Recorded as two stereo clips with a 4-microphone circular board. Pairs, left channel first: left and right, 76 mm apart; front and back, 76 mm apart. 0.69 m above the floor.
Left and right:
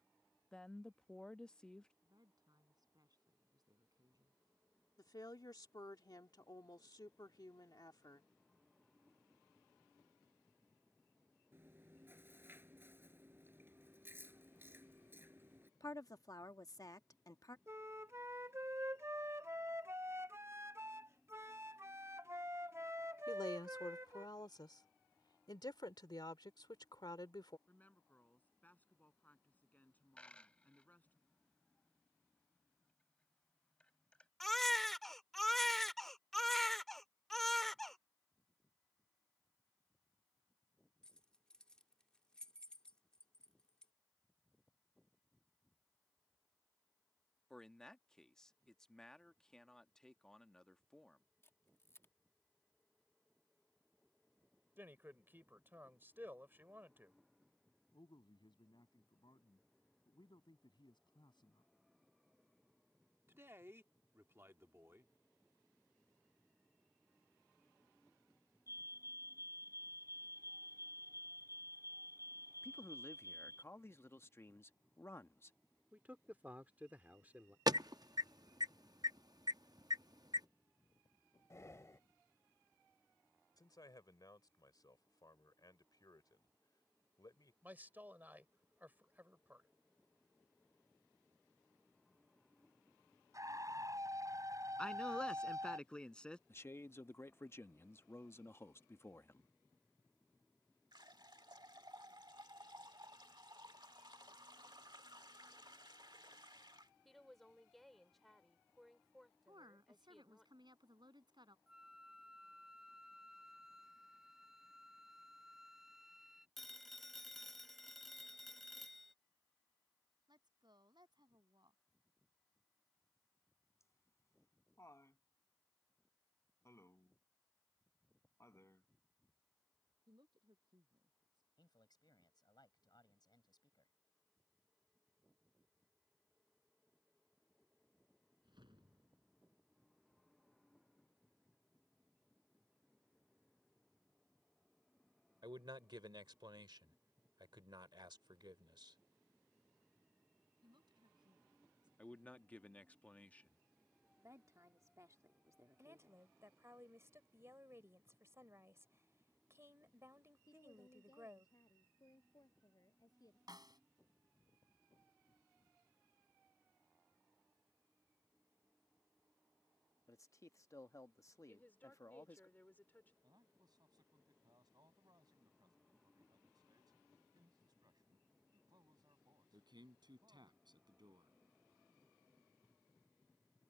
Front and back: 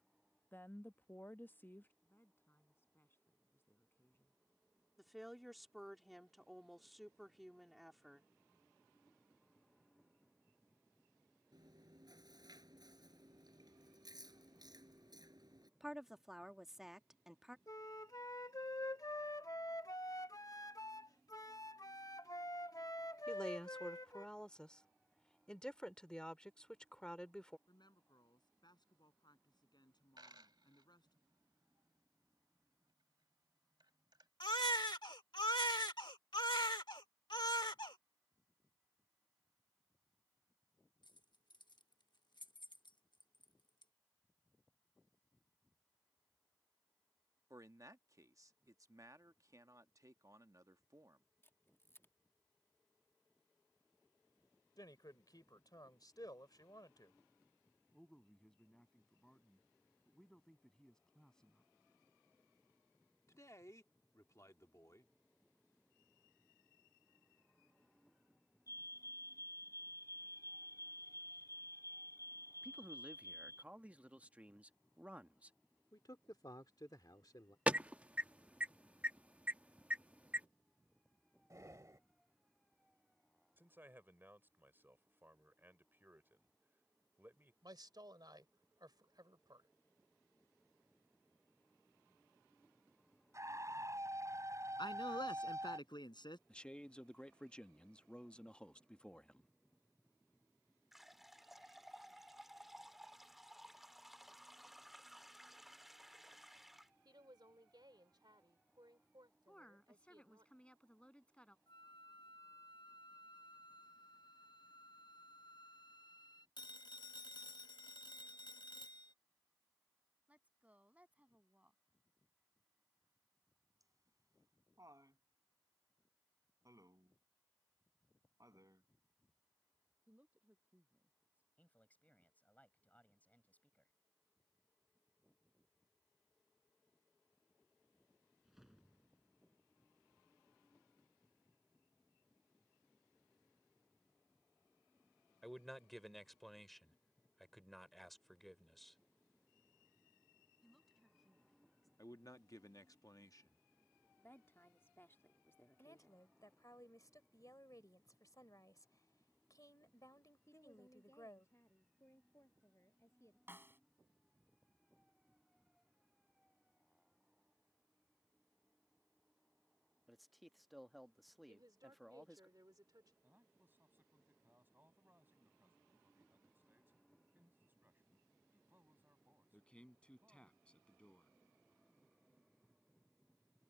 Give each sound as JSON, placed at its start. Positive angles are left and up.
{"t": 0.5, "sound": "a woman speaking", "azimuth_deg": 25}
{"t": 2.0, "sound": "a woman speaking", "azimuth_deg": -60}
{"t": 5.0, "sound": "a woman speaking", "azimuth_deg": 90}
{"t": 11.5, "sound": "chewing", "azimuth_deg": -150}
{"t": 15.8, "sound": "a woman speaking", "azimuth_deg": 100}
{"t": 17.7, "sound": "a flute", "azimuth_deg": -35}
{"t": 23.3, "sound": "a woman speaking", "azimuth_deg": 80}
{"t": 27.7, "sound": "a woman speaking", "azimuth_deg": 20}
{"t": 30.2, "sound": "a dropped coin", "azimuth_deg": 165}
{"t": 34.4, "sound": "a baby crying", "azimuth_deg": 5}
{"t": 41.0, "sound": "keys jangling", "azimuth_deg": 10}
{"t": 47.5, "sound": "a man speaking", "azimuth_deg": 170}
{"t": 51.4, "sound": "a camera shutter", "azimuth_deg": 45}
{"t": 54.8, "sound": "a man speaking", "azimuth_deg": -30}
{"t": 57.9, "sound": "a man speaking", "azimuth_deg": 80}
{"t": 63.3, "sound": "a man speaking", "azimuth_deg": -40}
{"t": 68.7, "sound": "a fire alarm", "azimuth_deg": -45}
{"t": 72.6, "sound": "a man speaking", "azimuth_deg": 120}
{"t": 75.9, "sound": "a man speaking", "azimuth_deg": -25}
{"t": 77.7, "sound": "an alarm", "azimuth_deg": -110}
{"t": 81.5, "sound": "breathing", "azimuth_deg": 135}
{"t": 83.6, "sound": "a man speaking", "azimuth_deg": 120}
{"t": 87.6, "sound": "a man speaking", "azimuth_deg": -155}
{"t": 93.3, "sound": "a scream", "azimuth_deg": -130}
{"t": 94.8, "sound": "a man speaking", "azimuth_deg": 10}
{"t": 96.5, "sound": "a man speaking", "azimuth_deg": 70}
{"t": 100.9, "sound": "a running tap", "azimuth_deg": -90}
{"t": 107.0, "sound": "a woman speaking", "azimuth_deg": 180}
{"t": 109.5, "sound": "a woman speaking", "azimuth_deg": -75}
{"t": 111.7, "sound": "a flute", "azimuth_deg": -5}
{"t": 116.6, "sound": "a phone ringing", "azimuth_deg": 5}
{"t": 120.3, "sound": "a woman speaking", "azimuth_deg": -110}
{"t": 123.8, "sound": "laughter", "azimuth_deg": 140}
{"t": 130.1, "sound": "a woman speaking", "azimuth_deg": -110}
{"t": 131.6, "sound": "a man speaking", "azimuth_deg": 70}
{"t": 138.4, "sound": "a whoosh", "azimuth_deg": -95}
{"t": 145.4, "sound": "a man speaking", "azimuth_deg": -85}
{"t": 150.6, "sound": "a woman speaking", "azimuth_deg": -90}
{"t": 152.0, "sound": "a man speaking", "azimuth_deg": 25}
{"t": 154.2, "sound": "a woman speaking", "azimuth_deg": -55}
{"t": 155.8, "sound": "a woman speaking", "azimuth_deg": -40}
{"t": 160.5, "sound": "a woman speaking", "azimuth_deg": 50}
{"t": 163.5, "sound": "a snare drum", "azimuth_deg": -120}
{"t": 170.1, "sound": "a man speaking", "azimuth_deg": 90}
{"t": 171.5, "sound": "a woman speaking", "azimuth_deg": 155}
{"t": 173.2, "sound": "a man speaking", "azimuth_deg": -115}
{"t": 179.5, "sound": "a man speaking", "azimuth_deg": -75}